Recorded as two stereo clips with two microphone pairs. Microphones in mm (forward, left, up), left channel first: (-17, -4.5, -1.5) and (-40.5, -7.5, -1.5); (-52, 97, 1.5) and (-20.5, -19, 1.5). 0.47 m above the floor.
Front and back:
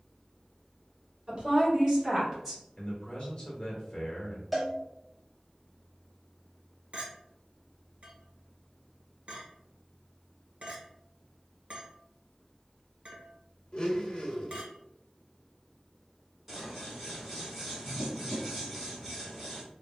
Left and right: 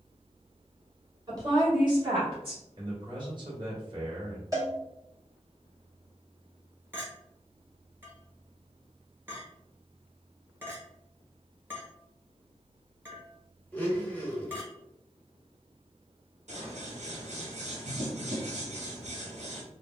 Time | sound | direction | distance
1.3 | a woman speaking | 130° right | 1.6 m
2.8 | a man speaking | 40° right | 1.0 m
4.5 | a cowbell | 90° right | 1.5 m
6.9 | a clink | 150° right | 1.0 m
13.7 | a blender | 40° left | 0.7 m
16.5 | scissors | 90° right | 1.1 m